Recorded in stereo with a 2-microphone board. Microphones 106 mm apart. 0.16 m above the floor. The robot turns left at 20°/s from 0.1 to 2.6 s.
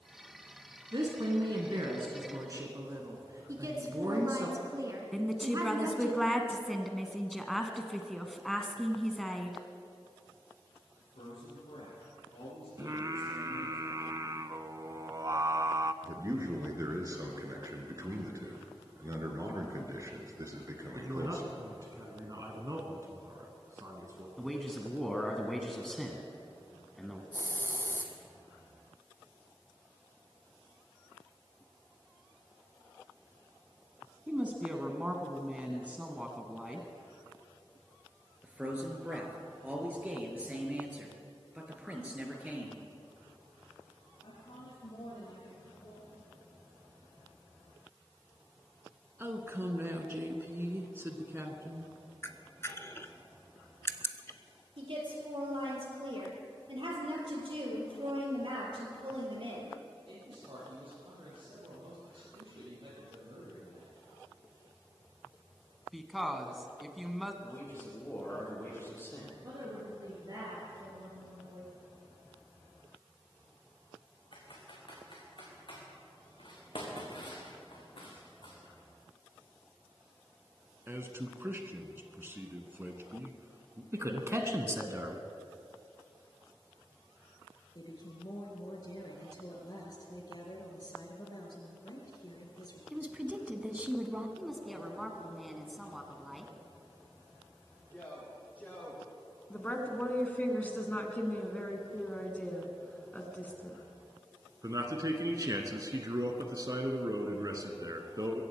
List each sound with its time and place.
0.9 s a woman speaking: 100° right, 2 m; by 4.5 s 130° right, 2 m
3.5 s a woman speaking: 35° right (ahead or behind), 2.0 m
5.1 s a woman speaking: centre (ahead or behind), 1.2 m
11.0 s a man speaking: 75° left (ahead or behind), 6.5 m
12.8 s singing: 35° right (ahead or behind), 0.6 m
16.0 s a man speaking: 35° right (ahead or behind), 2.5 m
20.9 s a man speaking: 35° right (ahead or behind), 1.7 m
24.4 s a man speaking: 5° left (ahead or behind), 1.3 m
27.3 s a hiss: 20° left (ahead or behind), 1.6 m
34.3 s a woman speaking: 15° right (ahead or behind), 1.1 m
38.4 s a man speaking: 15° right (ahead or behind), 3 m
44.2 s a woman speaking: 70° left (ahead or behind), 5.5 m
49.2 s a woman speaking: 25° right (ahead or behind), 1.6 m
52.2 s a camera shutter: 25° left (ahead or behind), 0.8 m
54.8 s a woman speaking: 60° right (ahead or behind), 4.5 m
60.1 s a man speaking: 55° right (ahead or behind), 5.5 m
65.9 s a woman speaking: 5° right (ahead or behind), 1.2 m
67.4 s a man speaking: 25° left (ahead or behind), 5 m
69.4 s a woman speaking: 45° right (ahead or behind), 3.5 m
74.3 s typing on a keyboard: 55° left (ahead or behind), 4 m
80.9 s a man speaking: 20° right (ahead or behind), 1.5 m
83.9 s a man speaking: 30° right (ahead or behind), 1.4 m
87.8 s a woman speaking: 40° left (ahead or behind), 3.5 m
92.9 s a woman speaking: 15° right (ahead or behind), 1.1 m
94.4 s a woman speaking: 5° right (ahead or behind), 1.8 m
97.9 s a man speaking: 15° left (ahead or behind), 6.5 m
99.5 s a woman speaking: 15° left (ahead or behind), 1.8 m
104.6 s a man speaking: 35° right (ahead or behind), 1.6 m